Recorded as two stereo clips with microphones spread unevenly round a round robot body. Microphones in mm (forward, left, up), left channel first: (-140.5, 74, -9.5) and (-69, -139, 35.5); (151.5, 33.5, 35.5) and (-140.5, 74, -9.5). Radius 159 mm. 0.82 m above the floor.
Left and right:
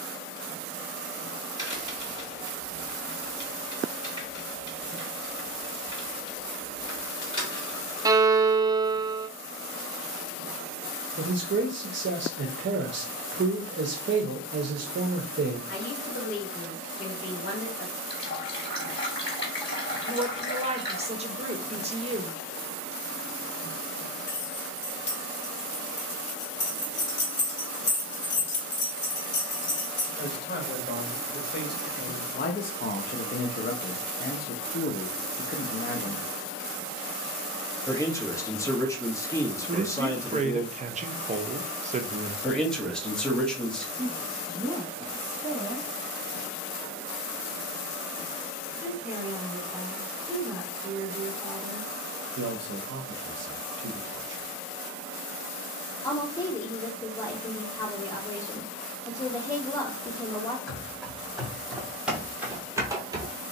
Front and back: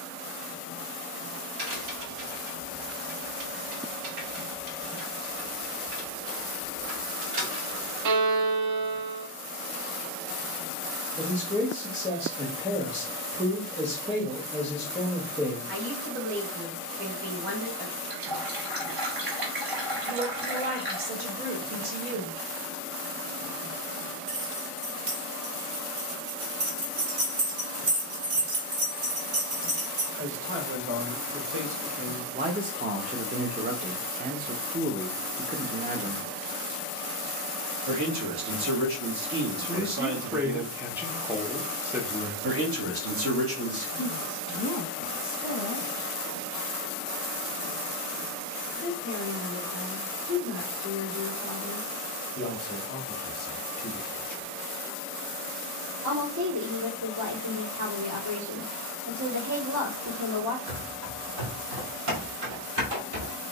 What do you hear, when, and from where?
1.6 s a crack: 175° left, 2 m
8.1 s a violin: 150° right, 0.5 m
11.2 s a man speaking: 110° right, 0.9 m
15.7 s a woman speaking: 130° left, 1.4 m
18.1 s a running tap: 175° left, 2.5 m
20.1 s a woman speaking: 135° right, 1.6 m
24.3 s keys jangling: 150° left, 1.9 m
30.2 s a man speaking: 135° left, 1.6 m
32.3 s a man speaking: 125° left, 0.6 m
37.9 s a man speaking: straight behind, 1.7 m
39.7 s a man speaking: 125° right, 0.7 m
42.4 s a man speaking: 175° right, 1.6 m
44.0 s a woman speaking: 10° left, 1.0 m
48.8 s a woman speaking: 170° right, 2 m
52.4 s a man speaking: 65° right, 0.7 m
56.0 s a woman speaking: straight behind, 2 m
60.7 s running footsteps: 160° right, 2 m; by 63.4 s 125° right, 1.1 m